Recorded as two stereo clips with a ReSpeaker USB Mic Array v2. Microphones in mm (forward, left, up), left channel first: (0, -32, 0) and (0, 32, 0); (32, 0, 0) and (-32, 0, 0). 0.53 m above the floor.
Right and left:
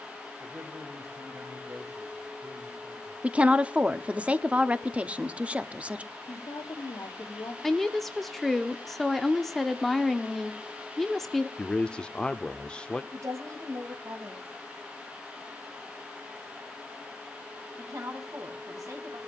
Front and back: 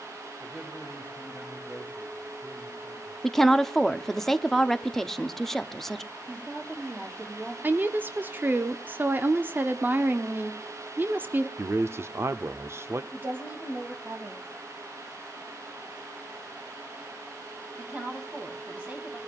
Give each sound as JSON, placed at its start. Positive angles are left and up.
{"t": 0.4, "sound": "a man speaking", "azimuth_deg": 115, "distance_m": 2.5}
{"t": 3.2, "sound": "a woman speaking", "azimuth_deg": 75, "distance_m": 0.8}
{"t": 6.3, "sound": "a woman speaking", "azimuth_deg": -110, "distance_m": 3.5}
{"t": 7.6, "sound": "a woman speaking", "azimuth_deg": -175, "distance_m": 1.1}
{"t": 11.6, "sound": "a man speaking", "azimuth_deg": -160, "distance_m": 1.0}
{"t": 13.1, "sound": "a woman speaking", "azimuth_deg": 125, "distance_m": 3.0}
{"t": 17.8, "sound": "a woman speaking", "azimuth_deg": 115, "distance_m": 5.5}